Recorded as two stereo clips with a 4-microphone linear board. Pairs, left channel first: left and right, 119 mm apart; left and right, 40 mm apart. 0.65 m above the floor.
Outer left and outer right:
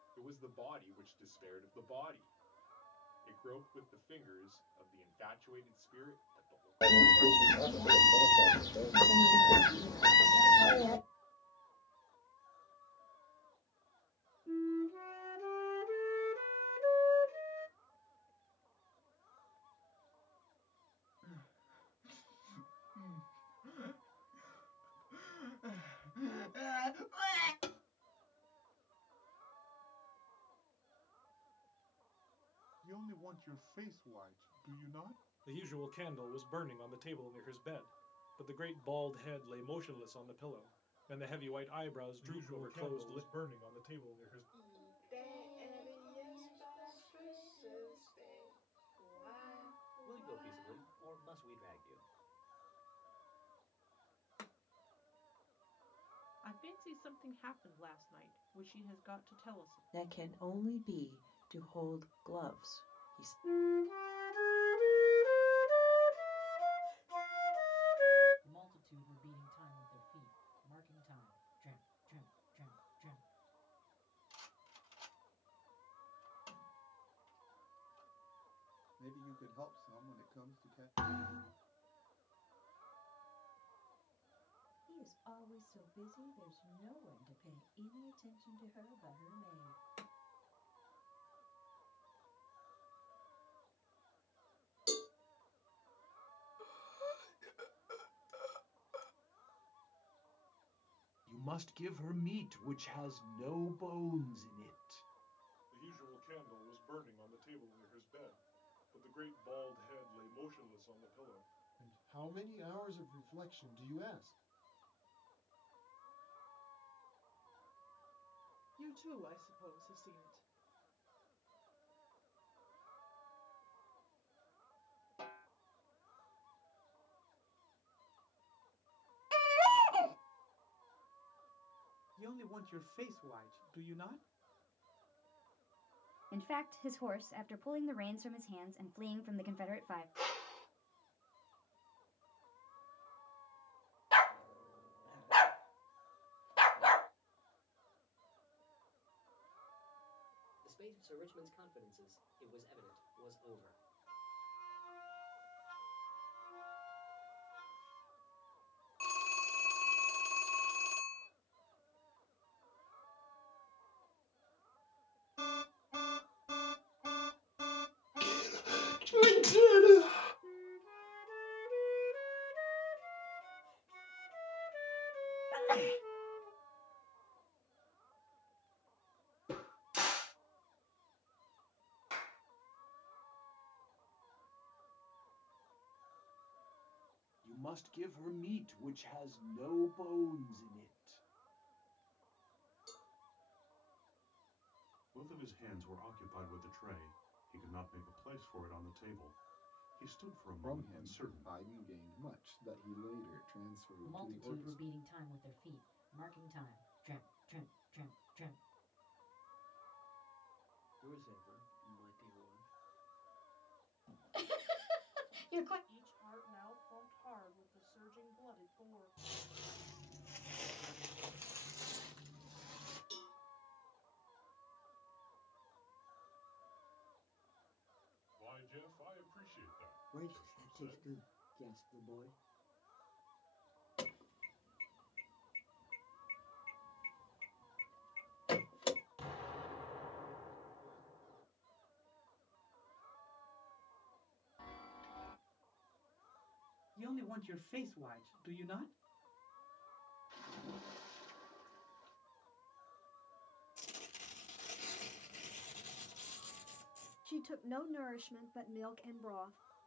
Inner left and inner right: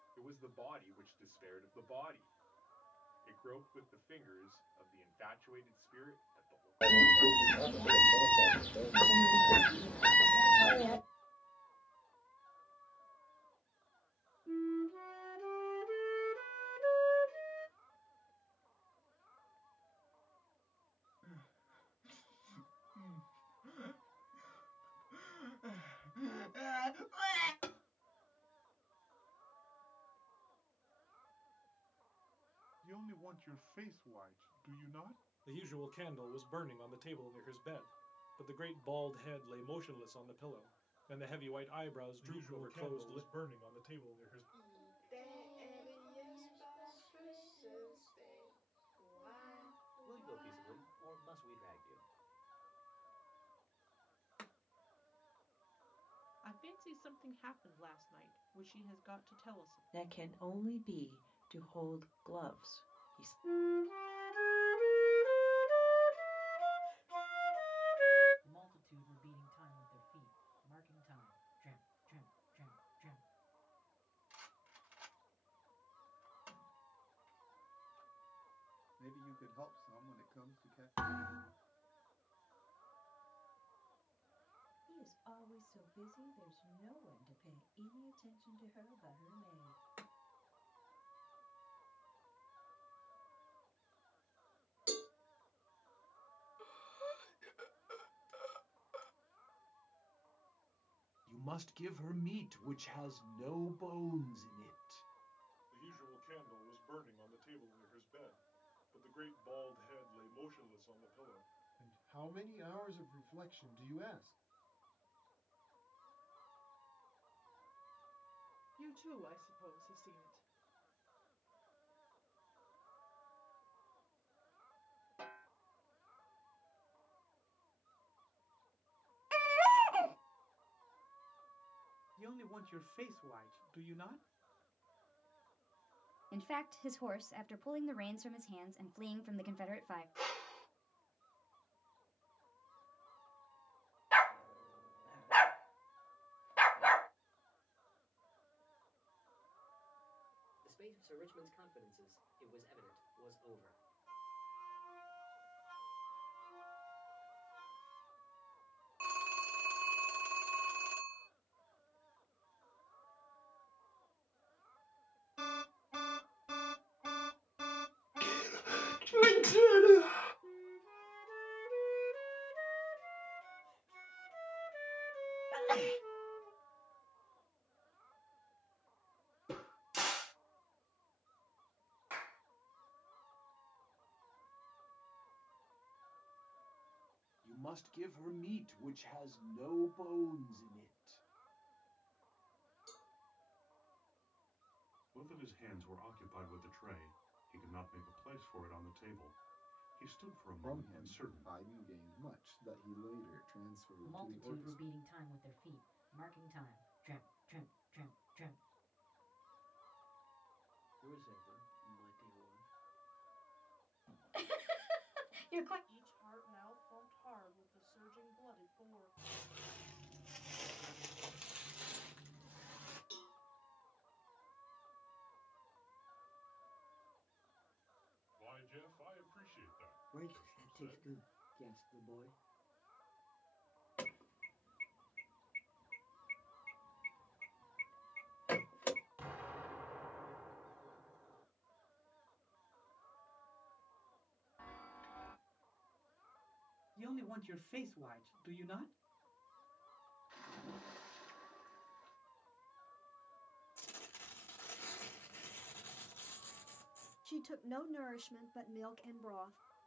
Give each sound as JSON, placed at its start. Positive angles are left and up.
{"t": 0.2, "sound": "a man speaking", "side_deg": -55, "distance_m": 1.5}
{"t": 6.8, "sound": "a scream", "side_deg": 30, "distance_m": 0.6}
{"t": 14.5, "sound": "a flute", "side_deg": -25, "distance_m": 1.1}
{"t": 21.2, "sound": "crying", "side_deg": 15, "distance_m": 1.4}
{"t": 27.6, "sound": "tapping", "side_deg": 50, "distance_m": 0.8}
{"t": 32.8, "sound": "a man speaking", "side_deg": -35, "distance_m": 0.6}
{"t": 35.5, "sound": "a man speaking", "side_deg": 0, "distance_m": 0.7}
{"t": 42.2, "sound": "a man speaking", "side_deg": 15, "distance_m": 1.8}
{"t": 44.5, "sound": "singing", "side_deg": -10, "distance_m": 1.4}
{"t": 50.0, "sound": "a man speaking", "side_deg": 0, "distance_m": 1.4}
{"t": 54.4, "sound": "chopping", "side_deg": 25, "distance_m": 1.0}
{"t": 56.4, "sound": "a woman speaking", "side_deg": 10, "distance_m": 0.7}
{"t": 59.9, "sound": "a woman speaking", "side_deg": 30, "distance_m": 0.7}
{"t": 63.4, "sound": "a flute", "side_deg": 30, "distance_m": 1.2}
{"t": 68.4, "sound": "a man speaking", "side_deg": -45, "distance_m": 2.0}
{"t": 74.3, "sound": "a rattle", "side_deg": -45, "distance_m": 1.4}
{"t": 79.0, "sound": "a man speaking", "side_deg": -35, "distance_m": 0.9}
{"t": 81.0, "sound": "a thud", "side_deg": -70, "distance_m": 1.3}
{"t": 84.9, "sound": "a woman speaking", "side_deg": 10, "distance_m": 1.9}
{"t": 90.0, "sound": "chopping", "side_deg": -65, "distance_m": 1.1}
{"t": 94.9, "sound": "a cowbell", "side_deg": -50, "distance_m": 1.6}
{"t": 96.6, "sound": "breathing", "side_deg": 25, "distance_m": 0.5}
{"t": 101.3, "sound": "a man speaking", "side_deg": -5, "distance_m": 0.6}
{"t": 105.7, "sound": "a man speaking", "side_deg": 10, "distance_m": 1.5}
{"t": 111.8, "sound": "a man speaking", "side_deg": -50, "distance_m": 1.3}
{"t": 118.8, "sound": "a woman speaking", "side_deg": -40, "distance_m": 1.3}
{"t": 125.2, "sound": "a snare drum", "side_deg": -50, "distance_m": 1.6}
{"t": 129.3, "sound": "a baby crying", "side_deg": -40, "distance_m": 0.5}
{"t": 132.2, "sound": "a man speaking", "side_deg": -35, "distance_m": 0.8}
{"t": 136.3, "sound": "a woman speaking", "side_deg": -15, "distance_m": 0.5}
{"t": 140.2, "sound": "breathing", "side_deg": 0, "distance_m": 1.2}
{"t": 144.1, "sound": "a dog barking", "side_deg": 45, "distance_m": 0.6}
{"t": 150.6, "sound": "a man speaking", "side_deg": -40, "distance_m": 1.7}
{"t": 154.1, "sound": "a flute", "side_deg": 0, "distance_m": 1.1}
{"t": 159.0, "sound": "a phone ringing", "side_deg": -60, "distance_m": 1.0}
{"t": 165.4, "sound": "an alarm", "side_deg": -25, "distance_m": 2.0}
{"t": 168.2, "sound": "a sneeze", "side_deg": 50, "distance_m": 0.8}
{"t": 170.4, "sound": "a flute", "side_deg": 0, "distance_m": 1.0}
{"t": 175.5, "sound": "a sneeze", "side_deg": 15, "distance_m": 0.5}
{"t": 179.5, "sound": "a crack", "side_deg": -10, "distance_m": 1.2}
{"t": 182.1, "sound": "a clap", "side_deg": -55, "distance_m": 1.5}
{"t": 187.4, "sound": "a man speaking", "side_deg": 15, "distance_m": 1.0}
{"t": 192.9, "sound": "a cowbell", "side_deg": 0, "distance_m": 1.4}
{"t": 195.1, "sound": "a man speaking", "side_deg": -35, "distance_m": 2.0}
{"t": 200.6, "sound": "a man speaking", "side_deg": -10, "distance_m": 1.4}
{"t": 204.0, "sound": "a man speaking", "side_deg": -45, "distance_m": 2.0}
{"t": 211.0, "sound": "a man speaking", "side_deg": -35, "distance_m": 1.8}
{"t": 214.1, "sound": "a giggle", "side_deg": -45, "distance_m": 1.7}
{"t": 215.9, "sound": "a woman speaking", "side_deg": 5, "distance_m": 1.9}
{"t": 219.2, "sound": "footsteps", "side_deg": 55, "distance_m": 1.0}
{"t": 223.1, "sound": "a cowbell", "side_deg": -55, "distance_m": 1.9}
{"t": 228.4, "sound": "a man speaking", "side_deg": -40, "distance_m": 2.0}
{"t": 230.1, "sound": "a man speaking", "side_deg": 35, "distance_m": 0.6}
{"t": 234.0, "sound": "an alarm", "side_deg": 45, "distance_m": 0.9}
{"t": 239.2, "sound": "an explosion", "side_deg": -55, "distance_m": 1.8}
{"t": 244.6, "sound": "a chime", "side_deg": 45, "distance_m": 0.5}
{"t": 247.0, "sound": "a man speaking", "side_deg": 0, "distance_m": 1.3}
{"t": 250.3, "sound": "a splash", "side_deg": -35, "distance_m": 1.6}
{"t": 253.8, "sound": "tearing paper", "side_deg": 85, "distance_m": 0.6}
{"t": 257.2, "sound": "a woman speaking", "side_deg": -10, "distance_m": 0.5}